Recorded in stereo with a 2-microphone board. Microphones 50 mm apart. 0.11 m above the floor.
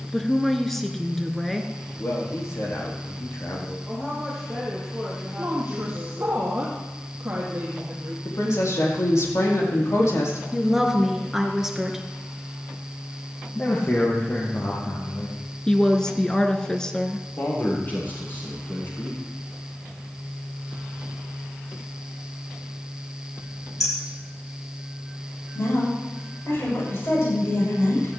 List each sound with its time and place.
0.1 s a woman speaking: 5° left (ahead or behind), 1.6 m
2.0 s a man speaking: 70° left (ahead or behind), 4.5 m
3.9 s a woman speaking: 5° left (ahead or behind), 5 m
5.4 s a woman speaking: 45° right (ahead or behind), 2.5 m
8.2 s a woman speaking: 70° left (ahead or behind), 4.5 m
10.5 s a woman speaking: 5° right (ahead or behind), 1.9 m
13.6 s a man speaking: 35° left (ahead or behind), 3.5 m
15.7 s a woman speaking: 15° left (ahead or behind), 1.1 m
17.4 s a man speaking: 40° left (ahead or behind), 7.5 m
23.8 s hammering: 5° left (ahead or behind), 3 m
25.6 s a woman speaking: 55° left (ahead or behind), 8 m